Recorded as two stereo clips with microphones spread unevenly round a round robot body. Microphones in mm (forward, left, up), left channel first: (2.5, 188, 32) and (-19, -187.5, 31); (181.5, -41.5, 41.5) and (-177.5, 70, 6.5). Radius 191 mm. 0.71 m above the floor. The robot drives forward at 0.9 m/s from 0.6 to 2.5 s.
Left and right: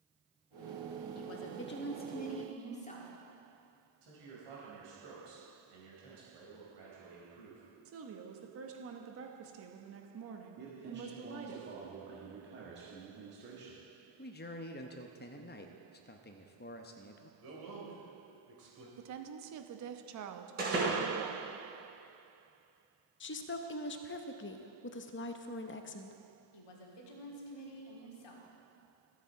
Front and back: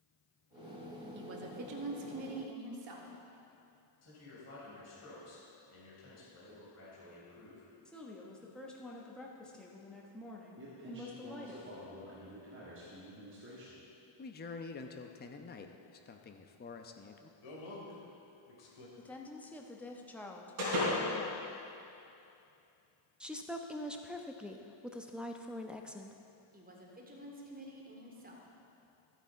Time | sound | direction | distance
1.1 | a woman speaking | 120° left | 1.0 m
4.0 | a man speaking | 70° right | 3.5 m
7.8 | a woman speaking | 110° right | 1.2 m
10.6 | a man speaking | 150° right | 1.8 m
14.2 | a man speaking | 40° left | 0.6 m
17.4 | a man speaking | 40° right | 3.5 m
19.0 | a woman speaking | 105° right | 0.8 m
20.6 | a door slam | 160° right | 4.5 m
23.2 | a woman speaking | 90° left | 0.6 m
26.5 | a woman speaking | 100° left | 1.7 m